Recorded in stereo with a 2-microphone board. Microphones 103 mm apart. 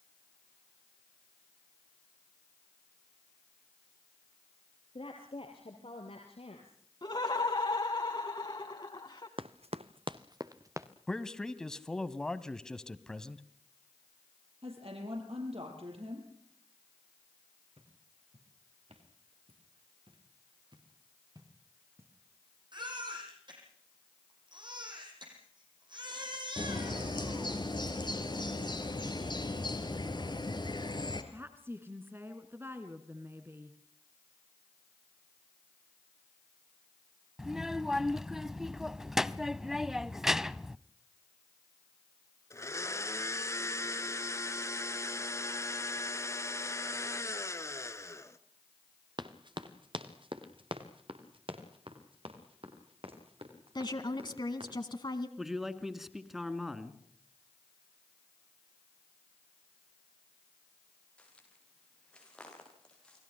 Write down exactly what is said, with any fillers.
To that sketch had fallen that chance. Queer Street is full of lodgers just at present. Has anyone undoctored him? Perhaps you can say what the value of them may be. No one, because peacocks don't lay eggs. Does your own experience justify you? Would you like me to speak to Armand?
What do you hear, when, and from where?
5.0 s a woman speaking: 60° left (ahead or behind), 4.5 m; by 6.8 s 75° left (ahead or behind), 4.5 m
7.0 s laughter: 45° left (ahead or behind), 1.5 m
9.4 s running footsteps: 60° right (ahead or behind), 0.8 m; by 10.9 s 30° right (ahead or behind), 2.0 m
11.1 s a man speaking: 5° left (ahead or behind), 1.1 m
14.6 s a woman speaking: 70° right (ahead or behind), 6.5 m
17.8 s footsteps: 80° right, 6 m; by 22.1 s 25° right (ahead or behind), 3.5 m
22.7 s a baby crying: 50° right (ahead or behind), 7 m
26.6 s a bird: 45° left (ahead or behind), 3 m
31.3 s a woman speaking: 20° right (ahead or behind), 1.9 m
37.4 s a child speaking: 5° right (ahead or behind), 0.6 m
42.5 s a blender: 30° left (ahead or behind), 1.2 m
49.2 s running footsteps: 45° right (ahead or behind), 2 m; by 54.7 s 65° right (ahead or behind), 8.5 m
53.8 s a woman speaking: 45° left (ahead or behind), 1.9 m
55.4 s a man speaking: 5° right (ahead or behind), 1.9 m
61.2 s footsteps: 10° left (ahead or behind), 8.5 m